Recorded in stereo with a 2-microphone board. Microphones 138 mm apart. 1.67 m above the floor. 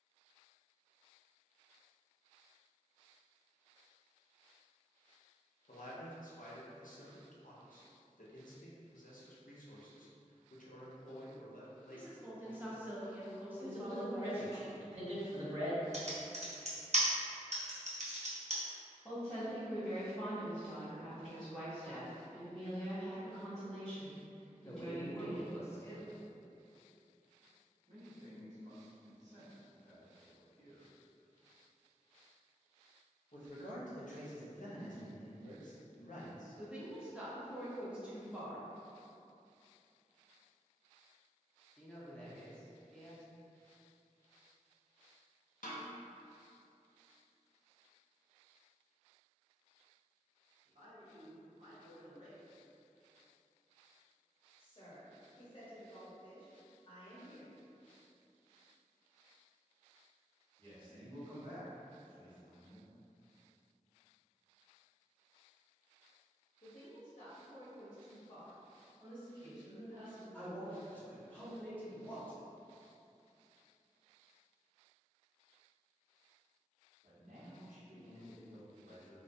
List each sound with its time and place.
5.7 s a man speaking: 80° left, 0.5 m
11.9 s a woman speaking: 15° right (ahead or behind), 0.6 m
13.6 s a man speaking: 50° right (ahead or behind), 1.2 m
15.9 s typing on a keyboard: 55° right (ahead or behind), 0.5 m
19.1 s a woman speaking: 5° right (ahead or behind), 0.8 m
24.6 s a man speaking: 20° left (ahead or behind), 0.6 m
27.9 s a man speaking: 65° right (ahead or behind), 0.8 m
33.3 s a man speaking: 70° left (ahead or behind), 0.6 m
36.6 s a woman speaking: 10° right (ahead or behind), 0.7 m
41.8 s a man speaking: 5° left (ahead or behind), 0.6 m
45.6 s a snare drum: 85° left, 0.6 m
50.6 s a man speaking: 65° right (ahead or behind), 1.1 m
54.6 s a woman speaking: 40° left (ahead or behind), 0.9 m
60.6 s a man speaking: 40° right (ahead or behind), 1.0 m
66.6 s a woman speaking: 65° left (ahead or behind), 0.5 m
69.0 s a woman speaking: 35° right (ahead or behind), 1.3 m
70.3 s a man speaking: 10° left (ahead or behind), 0.9 m
77.0 s a man speaking: 75° right (ahead or behind), 0.9 m